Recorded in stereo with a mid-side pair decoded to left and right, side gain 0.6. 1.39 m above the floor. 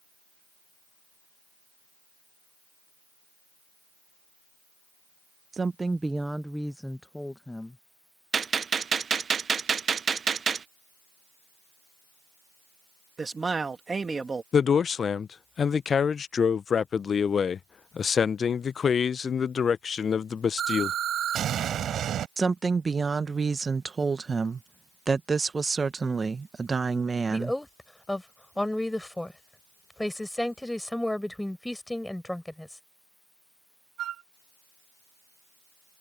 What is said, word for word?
Something beyond reason told him. This mild, amiable... The door slammed, and the carriage drove rapidly away, ascending the quays in the direction of the Bastille. Something beyond reason told him that this was certainly a dying man. The oath of Henri the Fourth places sanctity somewhere between feasting and drunkenness.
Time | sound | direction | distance
5.5 | a woman speaking | 25° right | ?
8.3 | a gunshot | 30° right | ?
13.2 | a man speaking | 20° right | ?
14.5 | a man speaking | 35° left | ?
20.6 | an explosion | 45° right | ?
22.4 | a woman speaking | 25° right | ?
27.3 | a woman speaking | 5° left | ?
34.0 | a flute | 50° right | ?